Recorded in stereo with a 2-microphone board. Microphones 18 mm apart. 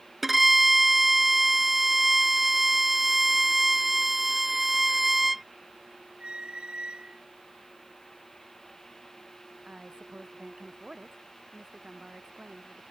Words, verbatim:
I suppose the bank can afford it, Mister Dunbar explained with a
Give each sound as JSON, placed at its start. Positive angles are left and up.
{"t": 0.2, "sound": "a violin", "side_deg": -10}
{"t": 6.2, "sound": "a squeak", "side_deg": -65}
{"t": 9.7, "sound": "a woman speaking", "side_deg": -50}